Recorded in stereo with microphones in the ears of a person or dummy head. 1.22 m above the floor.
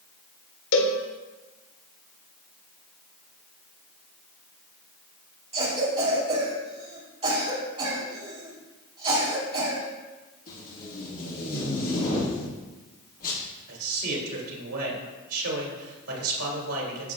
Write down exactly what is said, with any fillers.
See it drifting away, showing like a spot of light against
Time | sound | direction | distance
0.7 | a cowbell | 65° left (ahead or behind) | 1.4 m
5.5 | a cough | 30° right (ahead or behind) | 3.5 m
10.5 | tape being pulled | 45° left (ahead or behind) | 1.8 m
13.7 | a man speaking | 80° right | 2.5 m